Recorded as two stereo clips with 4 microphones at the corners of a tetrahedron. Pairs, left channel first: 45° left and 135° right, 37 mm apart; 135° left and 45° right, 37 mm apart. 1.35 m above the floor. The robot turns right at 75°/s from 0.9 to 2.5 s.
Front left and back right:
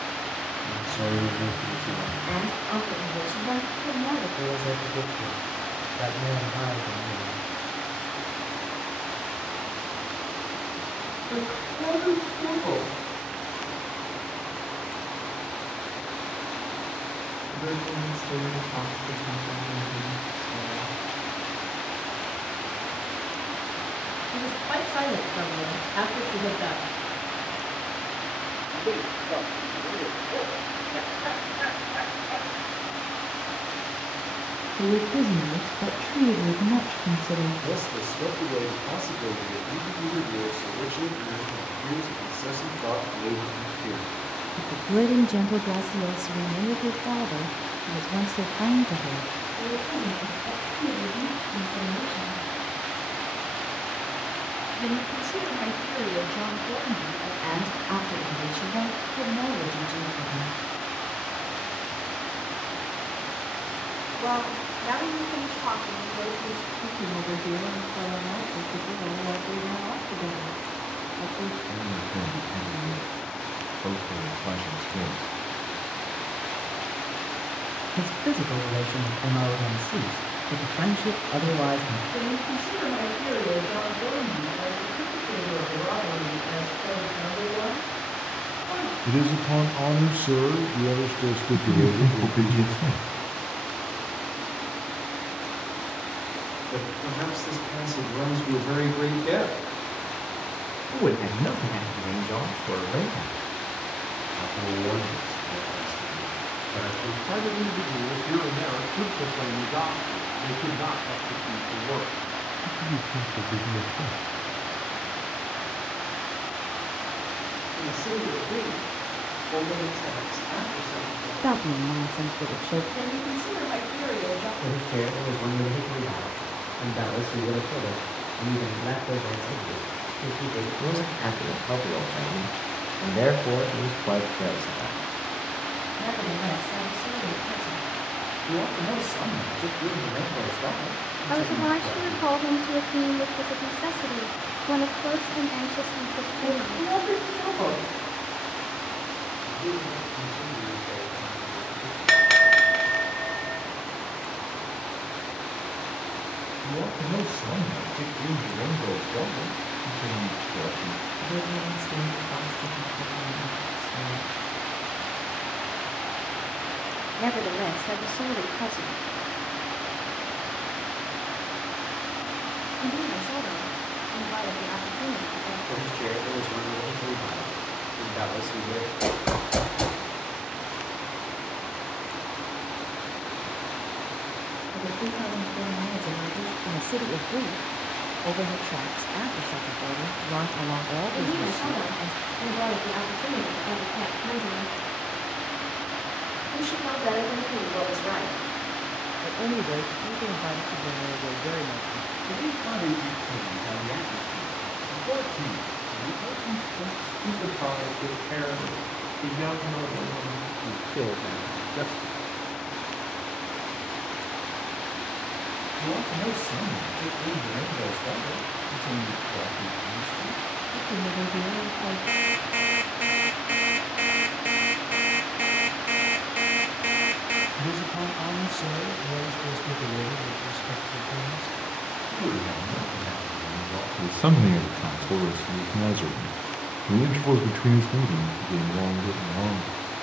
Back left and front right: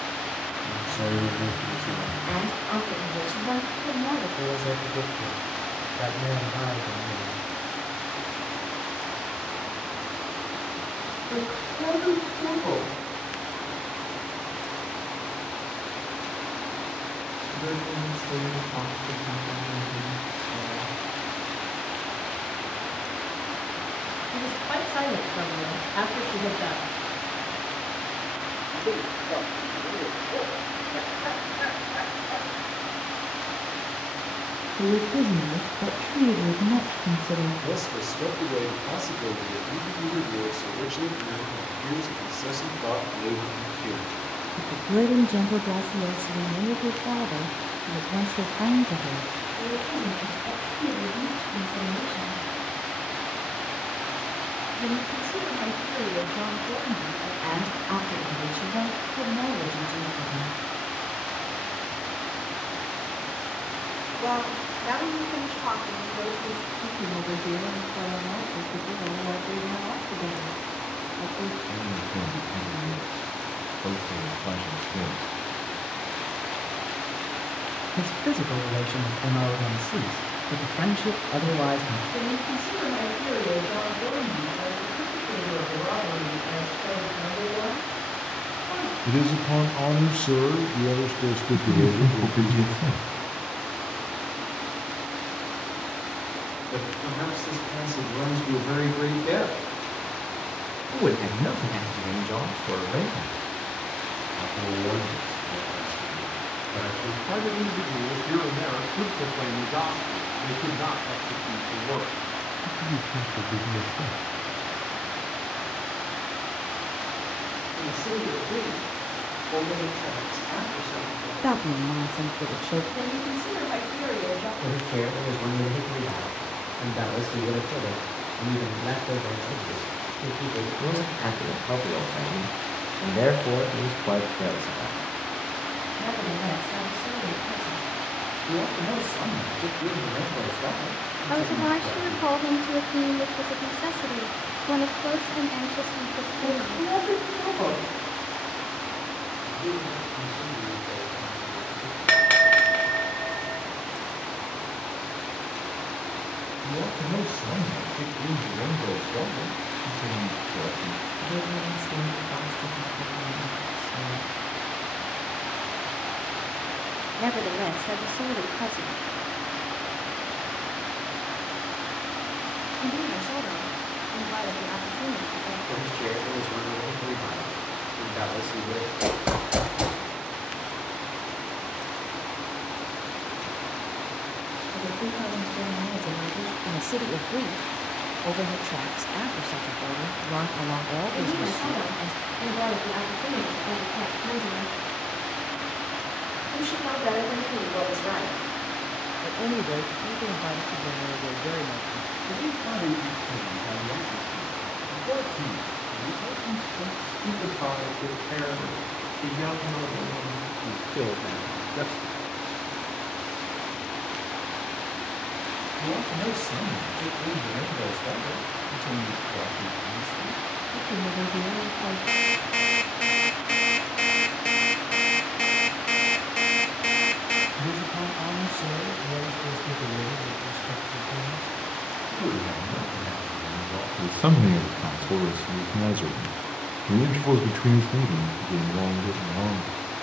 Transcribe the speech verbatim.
そういう雰囲気ですよ。あ、あと一番興味ある講座って結構だね、あると思う。で、こういうことルーティンしてみるかって簡単に言います。He was quite silent for a moment after she looked up. The opinion that tree was much considered. Thus was swept away the possibility that even woods so richly earned from years of incessant thought, labor, and care. But the good and gentle Graciosa remembered her father, who was once so kind to her. The opinion that tree was much consideration. Then consider my theory of John Thornby, and after English, then what more would you do for him? Well, now that you've finished talking, Rosie he came over here and fell in love with the girl right they ran off together. At first, Annie returned the angry look, both of their flashing skins. His physical relation with Emma then ceased, but the friendship otherwise continued. Then consider my theory of John Thornby as the perpetrator of the robbery as Fred Campbell was. It is upon honor, sir. We are still stipulating. But perhaps this passage runs to a very great depth. I wouldn't have nothing to do him, John, short of rape him. I forewarn you, Senor Bastille, that actually private individuals here and there could proclaim the gospel. They could not execute the work. What do you think will be the effect? In a city with Greek, only occurrence after such a death. Stop your nonsense, little choke. Then you consider my theory of John. Would have cared it was one with a hickory battle, and doubtless he would have killed it, and even left those rights edges to people. He was a happy and healthy old gentleman, and therefore he was quite careless of that. Nevertheless, that is sorely present. You ought to know some magic, being the rainbow scholar. I was obliged to recall him to a theme which was of necessity, one of close and anxious interest to me. You must consider yourself to be a Christian. You ought to know some magic, being the rainbow scholar, continued Dorothy. The good woman stared across the gentle lawn, smiled. Nevertheless, I was sorely puzzled. Indeed, I shall know, and glad of the opportunity, that for his chair was one with a hickory bottom, and doubtless he would have. For the three thousand square miles of our district in a city of grief, overhead tracks after such an order run along all business streets. Indeed, I shall know, and glad of the opportunity, added Pat clumsily. Who should know better than he what was right? At any rate, the people invited to dinner were very merry. It is but an accident of the atmosphere. Before ten, one person struck stupefied with terror the young nobleman who killed Madame Jessica. You ought to know some magic, being the rainbow scholar, continued Dorothy earnestly. He came over here and quite... It is upon honor, sir. We are still stipulating with respectful friends. I wouldn't have nothing to do him, John. The summoning of the council rested with Mazarin. In the intervals between his meetings, he became longer and longer.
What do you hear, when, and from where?
0.6 s a man speaking: 130° left, 1.4 m; by 2.2 s 135° right, 1.4 m
2.3 s a woman speaking: 175° left, 4 m; by 4.3 s 170° right, 4 m
4.4 s a man speaking: 150° right, 1.1 m
11.3 s a woman speaking: 85° left, 3.5 m
17.5 s a woman speaking: 130° left, 4 m
24.3 s a woman speaking: 175° right, 2 m
28.7 s a man speaking: 150° left, 1.4 m
34.8 s a woman speaking: 55° right, 0.8 m
37.6 s a man speaking: 130° right, 2 m
44.6 s a woman speaking: 65° right, 0.7 m
49.6 s a woman speaking: 85° left, 3 m
54.8 s a woman speaking: 50° right, 1.8 m
57.4 s a woman speaking: 85° right, 1.4 m
64.2 s a woman speaking: 130° right, 2.5 m
66.8 s a woman speaking: 150° right, 4.5 m
71.7 s a man speaking: 165° left, 1.1 m
78.0 s a man speaking: 165° right, 1.1 m
82.1 s a woman speaking: 95° left, 5 m
89.0 s a man speaking: 170° right, 0.7 m
91.5 s a man speaking: 15° right, 1.1 m
96.7 s a man speaking: 140° left, 3 m
100.9 s a man speaking: 50° left, 1.2 m
104.3 s a man speaking: 160° left, 3.5 m
107.3 s a man speaking: 125° right, 1.8 m
112.7 s a man speaking: 150° right, 0.6 m
117.8 s a woman speaking: 120° left, 3.5 m
121.4 s a woman speaking: 120° right, 0.5 m
122.9 s a woman speaking: 170° left, 4 m
124.6 s a man speaking: 75° left, 1.8 m
130.8 s a man speaking: 100° left, 1.1 m
136.0 s a woman speaking: 155° left, 7 m
138.5 s a man speaking: 75° right, 1.9 m
141.3 s a woman speaking: 90° left, 0.7 m
146.4 s a woman speaking: 160° left, 6 m
149.4 s a man speaking: 120° left, 5 m
152.1 s a bell: 130° left, 1.4 m
156.6 s a man speaking: 165° left, 5 m
161.2 s a woman speaking: 110° left, 1.5 m
167.2 s a woman speaking: 10° right, 0.7 m
172.8 s a woman speaking: 75° left, 1.1 m
175.7 s a man speaking: 115° right, 2 m
179.0 s running footsteps: 5° right, 1.5 m
184.7 s a woman speaking: 80° left, 2 m
186.7 s a woman speaking: 115° right, 0.5 m
191.1 s a woman speaking: 145° left, 5.5 m
196.5 s a woman speaking: 120° left, 4.5 m
199.2 s a woman speaking: 175° right, 0.5 m
202.3 s a man speaking: 130° left, 1.2 m
207.0 s a woman speaking: 170° left, 3.5 m
210.6 s a man speaking: 90° left, 0.9 m
215.8 s a man speaking: 75° left, 2.0 m
220.7 s a woman speaking: 115° right, 1.2 m
222.1 s an alarm clock: 165° right, 0.8 m
227.6 s a man speaking: 40° right, 1.4 m
232.1 s a man speaking: 175° right, 2.5 m
234.0 s a man speaking: 90° right, 0.8 m